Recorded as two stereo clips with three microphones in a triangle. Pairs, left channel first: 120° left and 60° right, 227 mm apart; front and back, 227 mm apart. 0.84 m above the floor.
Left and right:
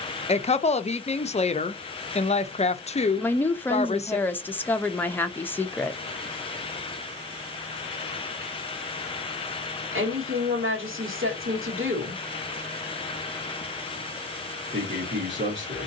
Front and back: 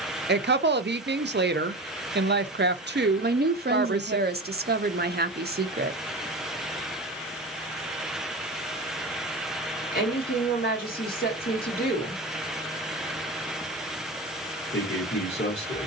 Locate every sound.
0.3 s a woman speaking: 175° left, 0.5 m
3.2 s a woman speaking: 160° right, 0.6 m
9.9 s a woman speaking: 45° right, 2 m
14.7 s a man speaking: 30° right, 2 m